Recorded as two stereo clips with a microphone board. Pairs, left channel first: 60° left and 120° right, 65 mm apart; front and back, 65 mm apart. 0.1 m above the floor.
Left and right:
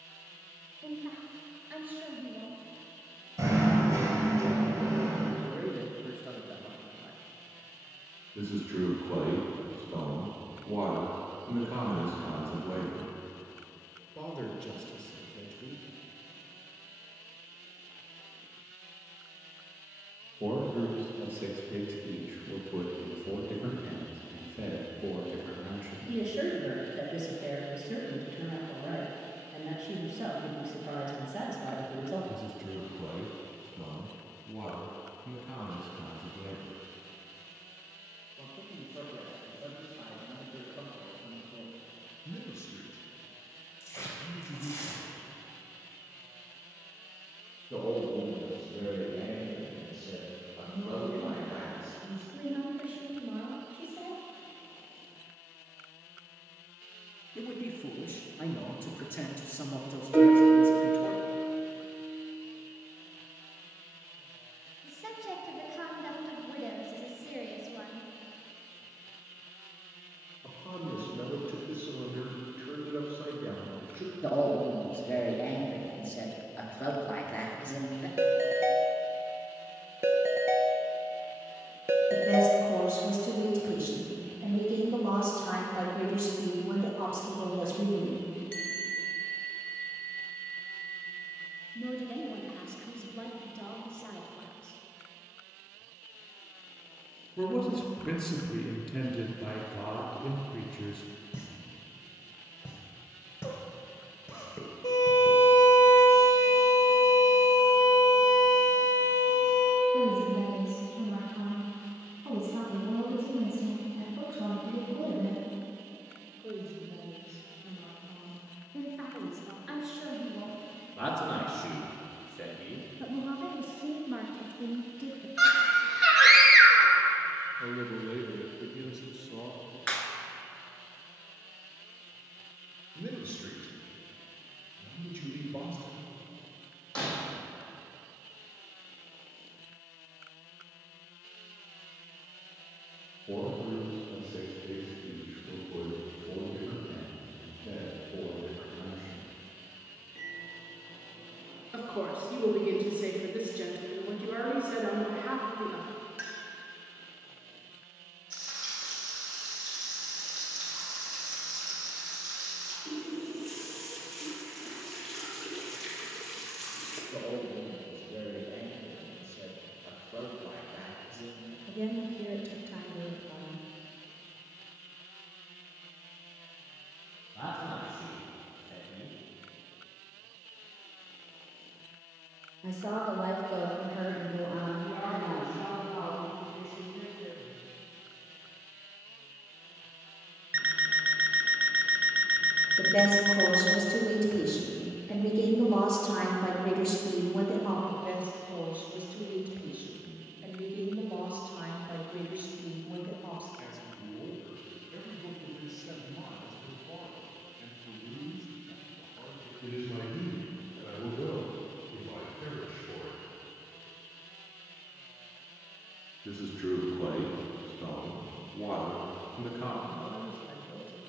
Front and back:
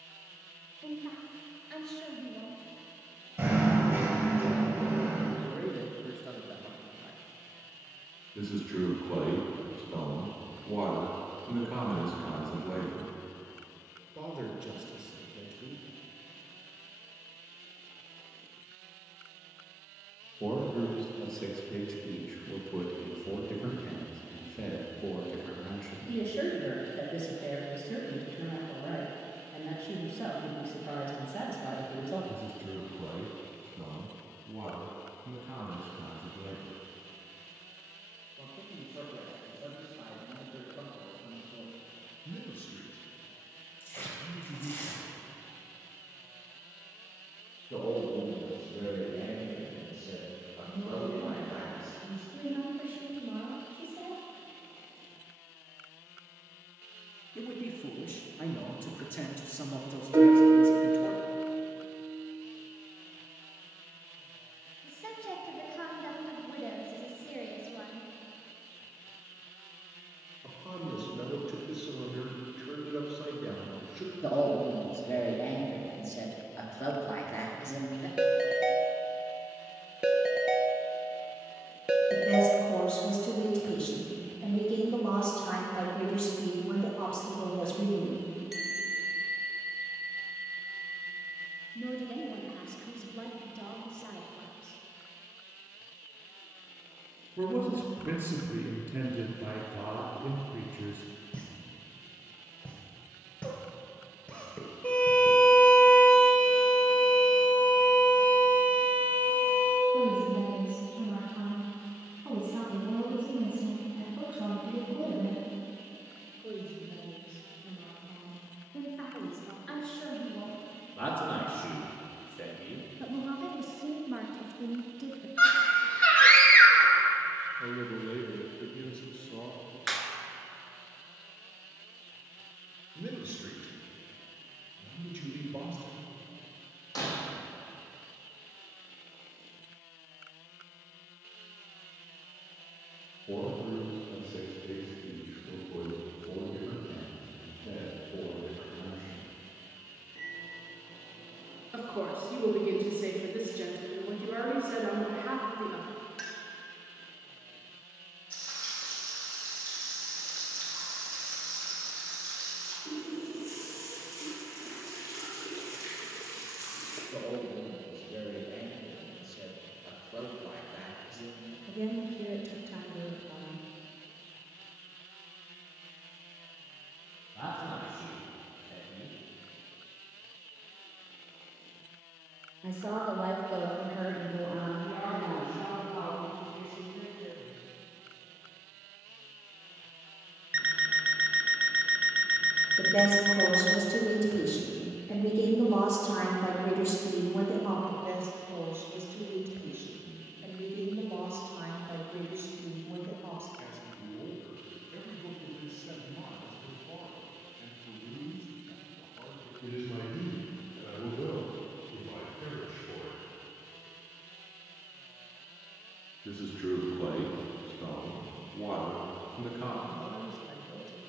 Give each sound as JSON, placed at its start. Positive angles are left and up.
{"t": 0.8, "sound": "a woman speaking", "azimuth_deg": -55, "distance_m": 1.9}
{"t": 3.4, "sound": "knocking", "azimuth_deg": -125, "distance_m": 1.8}
{"t": 5.4, "sound": "a man speaking", "azimuth_deg": -75, "distance_m": 1.3}
{"t": 8.3, "sound": "a man speaking", "azimuth_deg": -85, "distance_m": 2.5}
{"t": 14.2, "sound": "a man speaking", "azimuth_deg": 120, "distance_m": 1.3}
{"t": 20.4, "sound": "a man speaking", "azimuth_deg": -75, "distance_m": 1.9}
{"t": 26.1, "sound": "a woman speaking", "azimuth_deg": -55, "distance_m": 2.0}
{"t": 32.3, "sound": "a man speaking", "azimuth_deg": 155, "distance_m": 2.0}
{"t": 38.4, "sound": "a man speaking", "azimuth_deg": -60, "distance_m": 2.0}
{"t": 42.2, "sound": "a man speaking", "azimuth_deg": 45, "distance_m": 1.7}
{"t": 43.8, "sound": "tearing paper", "azimuth_deg": 30, "distance_m": 1.8}
{"t": 47.7, "sound": "a man speaking", "azimuth_deg": -30, "distance_m": 2.5}
{"t": 50.7, "sound": "a woman speaking", "azimuth_deg": -70, "distance_m": 2.5}
{"t": 52.3, "sound": "a woman speaking", "azimuth_deg": -170, "distance_m": 1.6}
{"t": 57.4, "sound": "a man speaking", "azimuth_deg": 25, "distance_m": 1.2}
{"t": 60.1, "sound": "a piano", "azimuth_deg": 165, "distance_m": 1.3}
{"t": 64.8, "sound": "a woman speaking", "azimuth_deg": -45, "distance_m": 1.3}
{"t": 70.4, "sound": "a man speaking", "azimuth_deg": -105, "distance_m": 2.0}
{"t": 74.2, "sound": "a man speaking", "azimuth_deg": 10, "distance_m": 1.5}
{"t": 78.2, "sound": "a ringtone", "azimuth_deg": -105, "distance_m": 0.6}
{"t": 82.1, "sound": "a woman speaking", "azimuth_deg": -70, "distance_m": 2.5}
{"t": 88.5, "sound": "a bell", "azimuth_deg": 100, "distance_m": 1.0}
{"t": 91.8, "sound": "a woman speaking", "azimuth_deg": 20, "distance_m": 1.1}
{"t": 97.4, "sound": "a man speaking", "azimuth_deg": 135, "distance_m": 1.5}
{"t": 101.3, "sound": "a pop", "azimuth_deg": 50, "distance_m": 1.5}
{"t": 104.8, "sound": "a violin", "azimuth_deg": 70, "distance_m": 0.8}
{"t": 109.9, "sound": "a woman speaking", "azimuth_deg": -110, "distance_m": 2.5}
{"t": 116.4, "sound": "a woman speaking", "azimuth_deg": -110, "distance_m": 1.9}
{"t": 118.7, "sound": "a woman speaking", "azimuth_deg": -55, "distance_m": 1.2}
{"t": 121.0, "sound": "a man speaking", "azimuth_deg": -5, "distance_m": 1.6}
{"t": 123.0, "sound": "a woman speaking", "azimuth_deg": -100, "distance_m": 1.1}
{"t": 125.4, "sound": "a scream", "azimuth_deg": -35, "distance_m": 1.4}
{"t": 127.6, "sound": "a man speaking", "azimuth_deg": -50, "distance_m": 1.2}
{"t": 129.9, "sound": "a clap", "azimuth_deg": 90, "distance_m": 0.8}
{"t": 132.9, "sound": "a man speaking", "azimuth_deg": -140, "distance_m": 1.6}
{"t": 136.9, "sound": "breaking glass", "azimuth_deg": -15, "distance_m": 2.5}
{"t": 143.3, "sound": "a man speaking", "azimuth_deg": -35, "distance_m": 2.5}
{"t": 150.2, "sound": "a microwave", "azimuth_deg": -30, "distance_m": 2.5}
{"t": 151.7, "sound": "a woman speaking", "azimuth_deg": -165, "distance_m": 1.4}
{"t": 156.2, "sound": "a clink", "azimuth_deg": -70, "distance_m": 1.2}
{"t": 158.3, "sound": "frying", "azimuth_deg": -50, "distance_m": 3.0}
{"t": 162.8, "sound": "a running tap", "azimuth_deg": -25, "distance_m": 2.0}
{"t": 167.1, "sound": "a man speaking", "azimuth_deg": -95, "distance_m": 2.0}
{"t": 171.7, "sound": "a woman speaking", "azimuth_deg": -155, "distance_m": 1.4}
{"t": 177.3, "sound": "a man speaking", "azimuth_deg": 35, "distance_m": 1.9}
{"t": 182.6, "sound": "a woman speaking", "azimuth_deg": -115, "distance_m": 1.8}
{"t": 184.8, "sound": "a woman speaking", "azimuth_deg": 30, "distance_m": 2.0}
{"t": 190.5, "sound": "an alarm clock", "azimuth_deg": -145, "distance_m": 0.6}
{"t": 192.8, "sound": "a woman speaking", "azimuth_deg": -15, "distance_m": 2.0}
{"t": 197.9, "sound": "a woman speaking", "azimuth_deg": -175, "distance_m": 1.5}
{"t": 203.6, "sound": "a man speaking", "azimuth_deg": -40, "distance_m": 2.0}
{"t": 209.6, "sound": "a man speaking", "azimuth_deg": 10, "distance_m": 2.0}
{"t": 216.2, "sound": "a man speaking", "azimuth_deg": 15, "distance_m": 1.2}
{"t": 219.9, "sound": "a man speaking", "azimuth_deg": 95, "distance_m": 1.3}